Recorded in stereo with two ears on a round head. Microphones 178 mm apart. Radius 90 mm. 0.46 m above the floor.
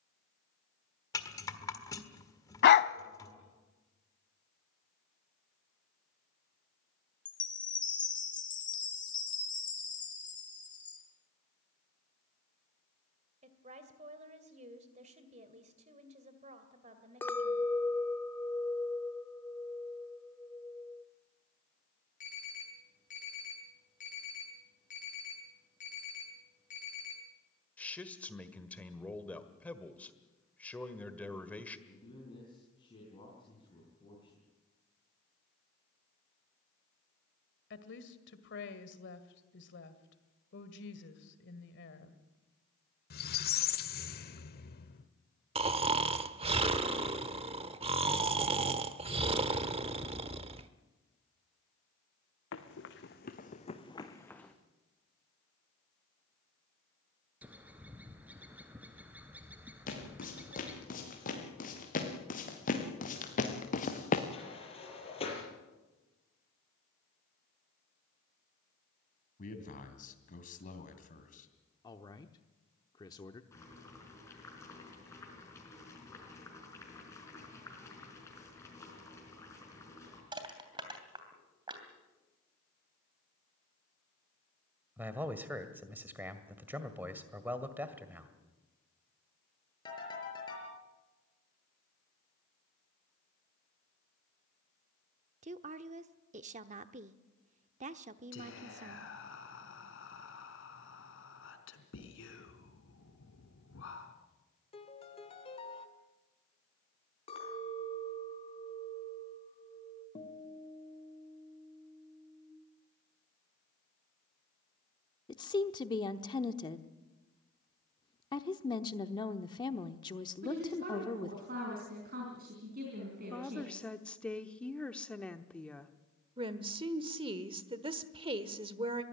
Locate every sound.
1.1 s a rattle: 20° left (ahead or behind), 1.5 m
2.6 s a dog barking: 55° left (ahead or behind), 0.8 m
7.2 s a chime: 25° left (ahead or behind), 5 m
13.4 s a woman speaking: 35° right (ahead or behind), 2 m
17.2 s a clink: 10° left (ahead or behind), 0.6 m
22.2 s an alarm: 40° left (ahead or behind), 9 m
27.8 s a man speaking: 10° left (ahead or behind), 1.6 m
31.9 s a man speaking: 25° left (ahead or behind), 5.5 m
37.7 s a woman speaking: 65° left (ahead or behind), 2 m
43.1 s a squeak: 50° left (ahead or behind), 1.2 m
45.5 s snoring: 30° right (ahead or behind), 0.9 m
52.5 s running footsteps: 75° left (ahead or behind), 2.5 m; by 54.5 s 5° left (ahead or behind), 2.5 m
57.4 s a bird: 10° right (ahead or behind), 1.6 m
59.9 s footsteps: 45° left (ahead or behind), 6.5 m; by 64.2 s 40° left (ahead or behind), 2.5 m
64.3 s a sliding door: 30° left (ahead or behind), 5 m
69.4 s a man speaking: 45° left (ahead or behind), 3 m
71.8 s a man speaking: 20° left (ahead or behind), 0.9 m
73.5 s boiling: 15° left (ahead or behind), 5 m
80.3 s crushing: 25° right (ahead or behind), 2.5 m
85.0 s a man speaking: 10° right (ahead or behind), 1.7 m
89.8 s a ringtone: 25° left (ahead or behind), 7 m
95.4 s a woman speaking: 35° right (ahead or behind), 0.8 m
98.3 s whispering: 75° left (ahead or behind), 4 m
104.7 s a piano: 30° left (ahead or behind), 1.9 m
107.3 s a clink: 30° left (ahead or behind), 4 m
110.2 s a guitar: 30° left (ahead or behind), 1.3 m
115.3 s a woman speaking: 25° left (ahead or behind), 0.9 m
120.4 s a woman speaking: 50° right (ahead or behind), 4 m
123.3 s a woman speaking: 5° left (ahead or behind), 0.9 m
126.4 s a woman speaking: 25° right (ahead or behind), 1.2 m